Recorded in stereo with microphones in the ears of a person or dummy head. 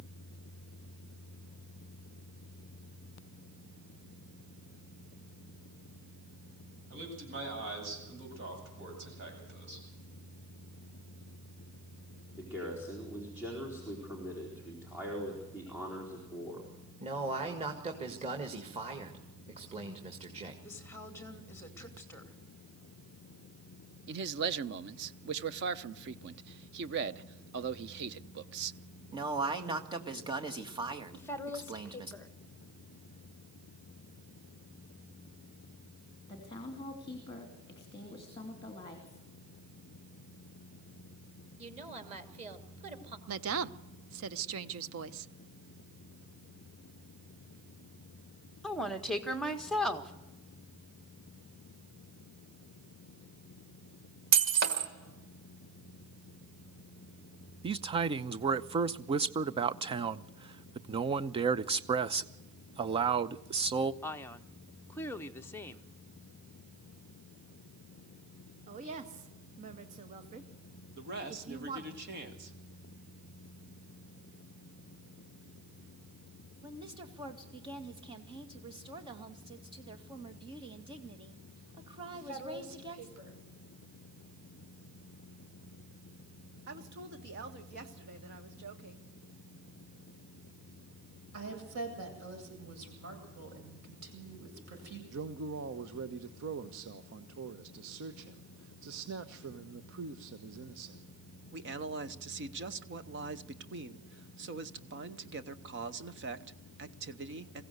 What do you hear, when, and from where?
6.9 s a man speaking: 80° right, 8.5 m; by 9.8 s 65° right (ahead or behind), 7.5 m
12.4 s a man speaking: 15° right (ahead or behind), 4 m
17.0 s a man speaking: 30° right (ahead or behind), 1.8 m
20.6 s a woman speaking: 10° left (ahead or behind), 2.5 m
24.1 s a man speaking: 55° right (ahead or behind), 0.8 m
29.1 s a man speaking: 30° right (ahead or behind), 1.6 m
31.1 s a woman speaking: 10° left (ahead or behind), 1.6 m
36.3 s a woman speaking: 25° left (ahead or behind), 2.5 m
41.6 s a woman speaking: 30° right (ahead or behind), 2.5 m
43.3 s a woman speaking: 70° right (ahead or behind), 0.9 m
48.6 s a woman speaking: centre (ahead or behind), 1.7 m
54.3 s breaking glass: 60° right (ahead or behind), 1.8 m
57.6 s a man speaking: 35° right (ahead or behind), 0.6 m
64.0 s a man speaking: 10° left (ahead or behind), 0.7 m
68.7 s a woman speaking: 45° right (ahead or behind), 1.3 m
71.0 s a man speaking: 65° right (ahead or behind), 3 m
76.6 s a woman speaking: 30° right (ahead or behind), 2 m
82.1 s a woman speaking: 85° right, 5 m
86.7 s a woman speaking: 65° right (ahead or behind), 2 m
91.3 s a woman speaking: 85° right, 8 m
95.1 s a man speaking: 85° right, 1.0 m
101.5 s a man speaking: 55° right (ahead or behind), 0.8 m